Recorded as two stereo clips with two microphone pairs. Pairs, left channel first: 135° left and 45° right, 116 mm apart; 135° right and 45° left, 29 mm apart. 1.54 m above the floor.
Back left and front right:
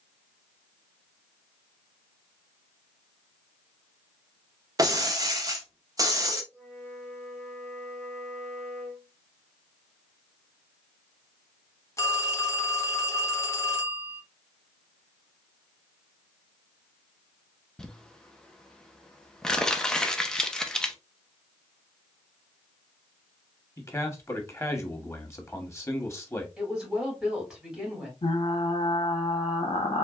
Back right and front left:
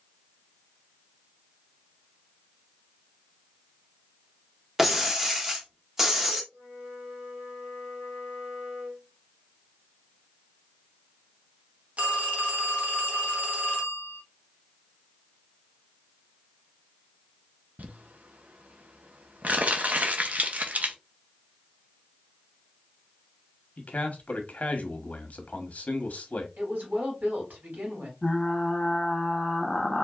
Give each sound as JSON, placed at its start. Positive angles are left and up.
{"t": 4.8, "sound": "breaking glass", "azimuth_deg": -25, "distance_m": 0.9}
{"t": 6.5, "sound": "a flute", "azimuth_deg": 45, "distance_m": 2.5}
{"t": 12.0, "sound": "a phone ringing", "azimuth_deg": 75, "distance_m": 1.2}
{"t": 17.8, "sound": "crumpling", "azimuth_deg": 50, "distance_m": 0.7}
{"t": 23.8, "sound": "a man speaking", "azimuth_deg": -155, "distance_m": 1.2}
{"t": 26.6, "sound": "a woman speaking", "azimuth_deg": 40, "distance_m": 3.0}
{"t": 28.2, "sound": "frying", "azimuth_deg": 165, "distance_m": 1.0}